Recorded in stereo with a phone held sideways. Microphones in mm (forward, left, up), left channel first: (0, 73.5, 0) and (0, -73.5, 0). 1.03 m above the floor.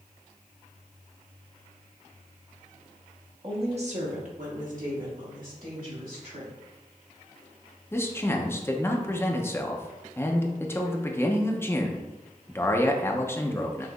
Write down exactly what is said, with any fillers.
Only a servant went with David on this dangerous trip. This chance did not present itself, and until the beginning of June, Darya Alexandrovna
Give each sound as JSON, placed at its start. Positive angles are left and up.
{"t": 3.4, "sound": "a woman speaking", "side_deg": -35, "distance_m": 0.9}
{"t": 7.9, "sound": "a man speaking", "side_deg": 15, "distance_m": 0.6}